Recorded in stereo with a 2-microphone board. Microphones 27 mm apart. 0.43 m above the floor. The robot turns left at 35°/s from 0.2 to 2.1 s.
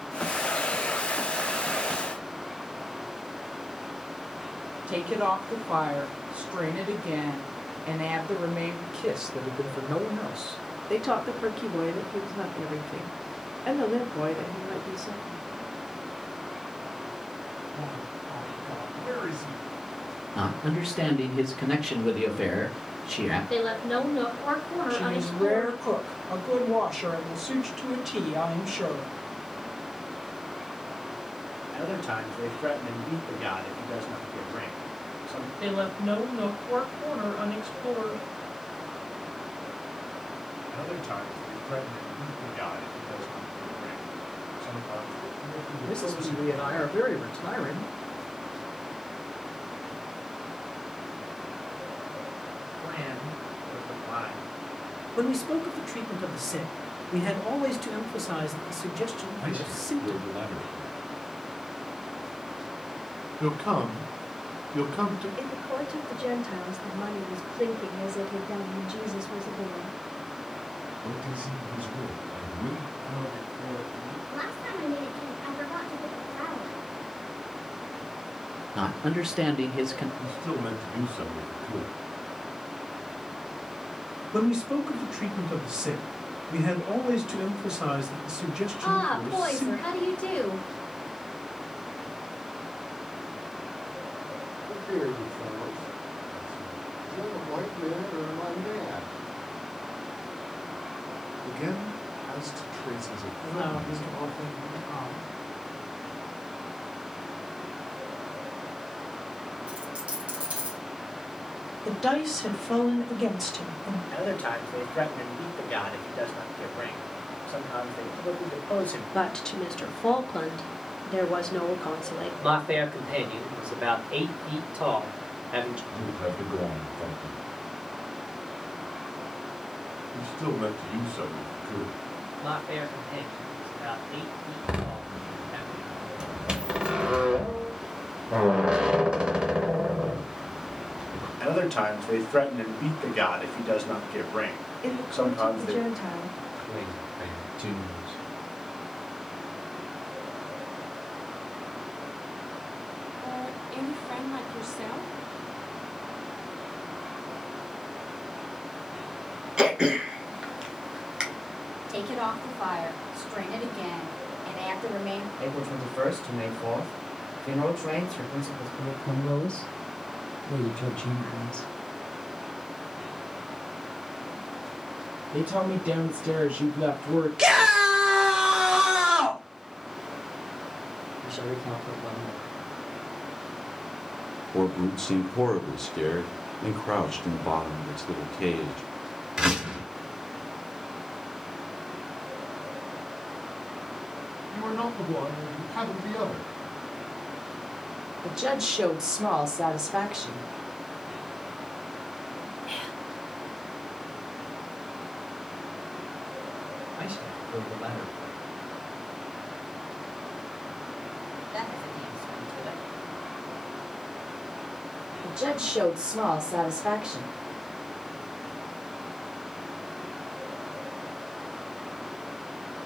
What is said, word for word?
Take it off the fire, strain it again, and add the remaining kiss that had been for no one else. They taught the Perky boy that he was not everything, and the Limp boy that he might be something. Oh my God, where is he? Not understanding his connection with the affair, she asked. They left no nook or corner unexplored. She is a rare cook, a good washer, and will suit you to a T, I am sure. At other times, they threaten and beat the god if he does not get rain. Some they left no nook or corner unexplored. At other times, they threaten and beat the god if he does not get rain. Sometimes Missus Weasley and I are very retiring. Plan with the plan. When we spoke of the treatment of the sick, we had always to emphasize that the suggestion of symptoms. You'll come. You'll come to... In the court of the Gentiles, the money was clinking as it had done when Jesus was a boy. What does he his will? And we are... Last time I made a cake, I forgot to put the flour. Not understanding his... Con he still meant to do so with the cook. When we spoke of the treatment of the sick, we had always to emphasize that the suggestion ah, was... Ah, Poyser, how do you do? Here, you fellows. Is that a white man or am I mad? Again, as to traces of no, Mister Orphan. Um. The dice had fallen against him. At other times, they threaten and beat the god if he does not give rain. Sometimes they publicly depose him. But to Mister Falkland, there was no consolation. My fair companion was about eight feet tall, having... You have to go on, thank you. You still meant to use so if you could. My fair companion was about eight feet tall, having... At other times, they threaten and beat the god if he does not give rain. In the Sometimes they... Gentile. Wait, wait, two minutes. Any friend like yourself? Take it off the fire, strain it again, and add the remaining... April twenty-first to May fourth. Funeral trains for Principal School Primrose. Lady Georgina Adams. They told me downstairs you left work. Go! I shall recount for one more. Poor Brute seemed horribly scared and crouched in the bottom of its little cage. You were not the one, you hadn't the other. The judge showed small satisfaction. I shall go the latter. That is an answer to it. The judge showed small satisfaction.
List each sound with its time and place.
4.9 s a woman speaking: 50° right (ahead or behind), 1.1 m
8.9 s a man speaking: 25° right (ahead or behind), 0.8 m
10.9 s a woman speaking: 10° right (ahead or behind), 0.7 m
17.7 s a man speaking: 40° right (ahead or behind), 3 m
20.4 s a man speaking: 20° right (ahead or behind), 1.2 m
23.5 s a woman speaking: 20° left (ahead or behind), 1.3 m
24.9 s a woman speaking: 10° right (ahead or behind), 1.8 m
31.7 s a man speaking: 5° right (ahead or behind), 1.3 m
35.6 s a woman speaking: 25° right (ahead or behind), 1.9 m
40.7 s a man speaking: 10° left (ahead or behind), 2.5 m
45.9 s a man speaking: 30° left (ahead or behind), 0.9 m
52.6 s a man speaking: 45° right (ahead or behind), 2.0 m
55.2 s a man speaking: centre (ahead or behind), 0.9 m
59.4 s a man speaking: 65° right (ahead or behind), 3.5 m
63.4 s a man speaking: 35° right (ahead or behind), 1.2 m
65.4 s a woman speaking: 30° right (ahead or behind), 1.1 m
71.0 s a man speaking: 60° right (ahead or behind), 3.5 m
73.0 s a man speaking: 60° right (ahead or behind), 3.5 m
74.3 s a woman speaking: 10° right (ahead or behind), 2 m
78.8 s a man speaking: 20° right (ahead or behind), 0.8 m
80.2 s a man speaking: 65° right (ahead or behind), 2.5 m
84.3 s a man speaking: 25° right (ahead or behind), 1.8 m
88.8 s a woman speaking: 45° left (ahead or behind), 1.3 m
94.7 s a man speaking: 40° right (ahead or behind), 1.7 m
101.5 s a man speaking: 10° right (ahead or behind), 1.1 m
103.4 s a woman speaking: 30° left (ahead or behind), 0.8 m
109.7 s a dropped coin: 50° right (ahead or behind), 3 m
111.8 s a woman speaking: centre (ahead or behind), 2 m
114.1 s a man speaking: 60° left (ahead or behind), 1.5 m
119.1 s a woman speaking: 20° left (ahead or behind), 0.9 m
122.4 s a man speaking: 45° right (ahead or behind), 1.4 m
125.9 s a man speaking: 40° right (ahead or behind), 1.6 m
130.1 s a man speaking: 55° right (ahead or behind), 1.7 m
132.4 s a man speaking: 65° right (ahead or behind), 2.5 m
134.6 s a door slam: 40° right (ahead or behind), 0.9 m
141.4 s a man speaking: 10° left (ahead or behind), 1.7 m
144.8 s a woman speaking: 20° right (ahead or behind), 1.5 m
146.4 s a man speaking: 45° right (ahead or behind), 1.7 m
153.2 s a woman speaking: 15° right (ahead or behind), 1.1 m
159.6 s throat clearing: 25° right (ahead or behind), 1.1 m
161.9 s a woman speaking: 30° right (ahead or behind), 1.7 m
165.4 s a man speaking: 15° left (ahead or behind), 2.0 m
168.8 s a woman speaking: 35° left (ahead or behind), 1.2 m
175.3 s a woman speaking: 75° right (ahead or behind), 3 m
177.4 s a scream: 30° right (ahead or behind), 1.6 m
181.2 s a man speaking: 15° right (ahead or behind), 1.0 m
184.5 s a man speaking: 15° left (ahead or behind), 0.8 m
189.4 s a door slam: 35° right (ahead or behind), 2.5 m
194.5 s a man speaking: centre (ahead or behind), 2.5 m
198.2 s a woman speaking: 20° right (ahead or behind), 1.1 m
202.7 s whispering: 5° right (ahead or behind), 3 m
207.0 s a man speaking: 60° right (ahead or behind), 2 m
211.5 s a woman speaking: 40° right (ahead or behind), 3 m
215.2 s a woman speaking: 30° right (ahead or behind), 1.0 m